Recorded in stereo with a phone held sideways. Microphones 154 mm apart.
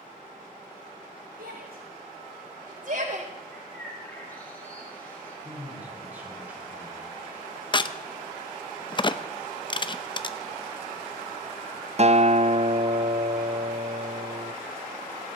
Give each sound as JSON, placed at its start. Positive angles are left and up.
{"t": 1.4, "sound": "a shout", "side_deg": -85, "distance_m": 3.0}
{"t": 3.5, "sound": "a bird", "side_deg": 10, "distance_m": 6.5}
{"t": 5.4, "sound": "a man speaking", "side_deg": -10, "distance_m": 4.0}
{"t": 7.7, "sound": "a crack", "side_deg": 30, "distance_m": 0.6}
{"t": 12.0, "sound": "a guitar", "side_deg": -45, "distance_m": 0.6}